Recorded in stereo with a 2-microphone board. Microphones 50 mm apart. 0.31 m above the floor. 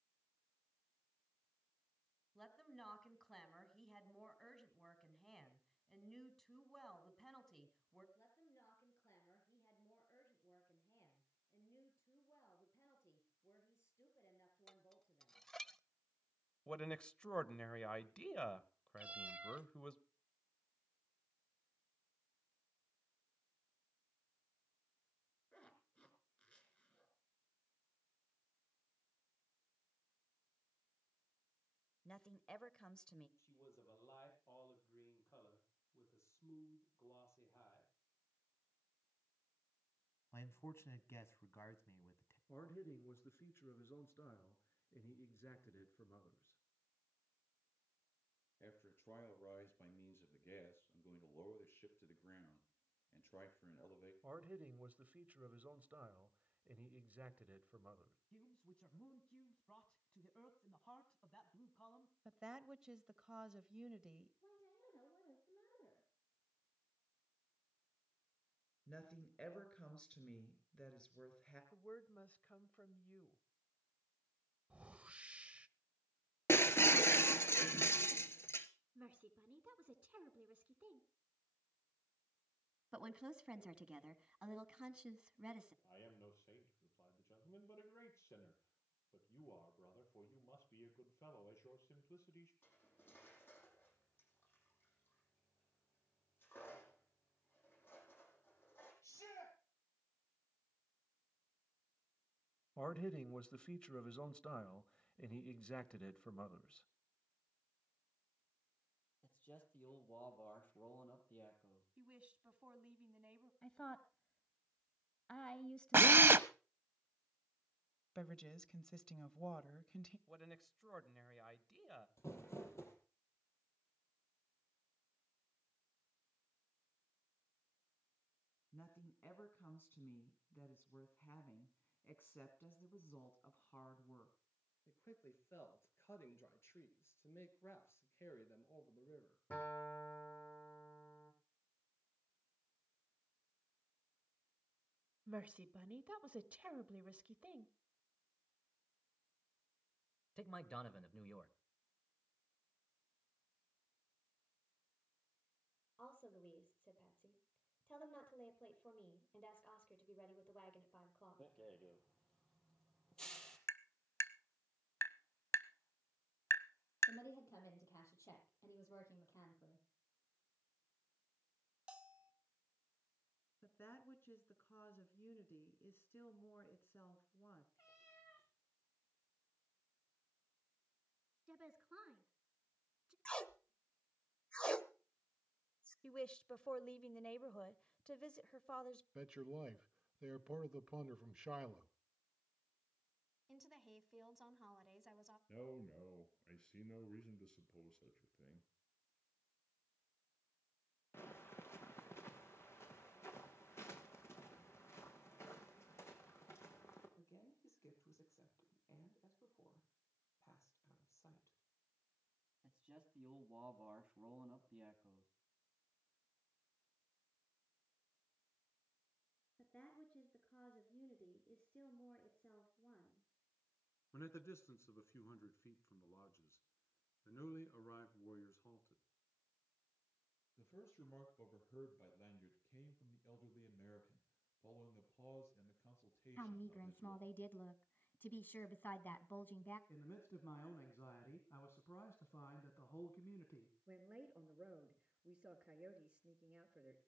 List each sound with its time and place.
2.4 s a woman speaking: 5° left (ahead or behind), 2.5 m
8.2 s a woman speaking: 65° left (ahead or behind), 7 m
14.7 s dishes clattering: 10° left (ahead or behind), 0.7 m
16.7 s a man speaking: 20° left (ahead or behind), 1.1 m
19.0 s a cat meowing: 25° right (ahead or behind), 0.6 m
25.5 s a zipper: 25° left (ahead or behind), 5.5 m
32.0 s a woman speaking: 15° left (ahead or behind), 1.1 m
33.4 s a man speaking: 65° left (ahead or behind), 9 m
40.3 s a man speaking: 60° left (ahead or behind), 2 m
42.5 s a man speaking: 55° left (ahead or behind), 3.5 m
48.6 s a man speaking: 50° left (ahead or behind), 6 m
54.2 s a man speaking: 35° right (ahead or behind), 1.3 m
58.3 s a man speaking: 20° left (ahead or behind), 2.5 m
62.2 s a woman speaking: 15° right (ahead or behind), 1.3 m
64.4 s a woman speaking: 65° left (ahead or behind), 5 m
68.9 s a woman speaking: 20° left (ahead or behind), 4 m
71.7 s a woman speaking: 30° left (ahead or behind), 1.2 m
74.7 s a whoosh: 25° right (ahead or behind), 0.7 m
76.5 s breaking glass: 55° left (ahead or behind), 1.1 m
79.0 s a woman speaking: 25° right (ahead or behind), 3 m
82.9 s a woman speaking: 15° right (ahead or behind), 2 m
85.8 s a man speaking: 65° left (ahead or behind), 9 m
92.6 s cutlery clinking: 40° left (ahead or behind), 8.5 m
99.0 s a shout: 75° left (ahead or behind), 6.5 m
102.8 s a man speaking: 20° left (ahead or behind), 1.3 m
109.2 s a man speaking: 35° left (ahead or behind), 7 m
112.0 s a woman speaking: 25° right (ahead or behind), 2.5 m
113.6 s a woman speaking: 20° left (ahead or behind), 1.4 m
115.9 s a drill: 50° right (ahead or behind), 0.8 m
118.2 s a woman speaking: 15° left (ahead or behind), 1.2 m
120.3 s a man speaking: 5° left (ahead or behind), 1.3 m
122.2 s crumpling: 60° left (ahead or behind), 6.5 m
128.7 s a woman speaking: 45° left (ahead or behind), 2.5 m
134.9 s a man speaking: 55° left (ahead or behind), 5 m
139.5 s a guitar: 30° left (ahead or behind), 8 m
145.3 s a woman speaking: 25° right (ahead or behind), 1.0 m
150.4 s a man speaking: 20° left (ahead or behind), 1.1 m
156.0 s a woman speaking: 30° left (ahead or behind), 9 m
161.4 s a rattle: 15° left (ahead or behind), 4.5 m
163.7 s tapping: 60° left (ahead or behind), 0.8 m
167.1 s a woman speaking: 80° left, 9.5 m
171.9 s a bell: 20° right (ahead or behind), 1.2 m
173.6 s a woman speaking: 50° left (ahead or behind), 4 m
177.8 s a cat meowing: 65° left (ahead or behind), 4.5 m
181.5 s a woman speaking: 15° right (ahead or behind), 3.5 m
183.2 s tape being pulled: 20° left (ahead or behind), 1.1 m
186.0 s a woman speaking: 20° left (ahead or behind), 0.9 m
189.2 s a man speaking: 15° right (ahead or behind), 0.9 m
193.5 s a woman speaking: 5° right (ahead or behind), 1.8 m
195.5 s a man speaking: 15° left (ahead or behind), 5.5 m
201.1 s footsteps: 50° left (ahead or behind), 3 m; by 207.1 s 60° left (ahead or behind), 7.5 m
207.2 s a woman speaking: 75° left (ahead or behind), 9.5 m
212.6 s a man speaking: 15° right (ahead or behind), 2.5 m
219.6 s a woman speaking: 25° left (ahead or behind), 4 m
224.1 s a man speaking: 60° left (ahead or behind), 3.5 m
230.6 s a man speaking: 60° left (ahead or behind), 5.5 m
236.4 s a woman speaking: 40° left (ahead or behind), 2 m
239.9 s a man speaking: 60° left (ahead or behind), 3.5 m
243.9 s a woman speaking: 20° right (ahead or behind), 4.5 m